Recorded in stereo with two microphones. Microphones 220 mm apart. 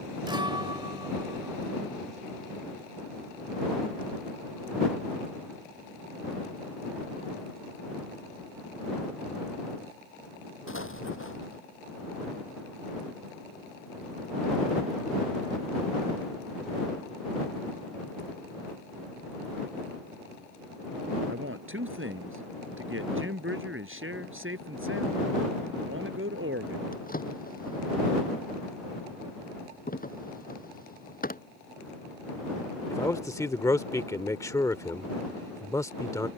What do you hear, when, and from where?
0.3 s a guitar: 20° right (ahead or behind)
10.7 s an explosion: 65° left (ahead or behind)
21.3 s a man speaking: 65° right (ahead or behind)
26.9 s a drawer: 40° left (ahead or behind)
32.9 s a man speaking: 15° left (ahead or behind)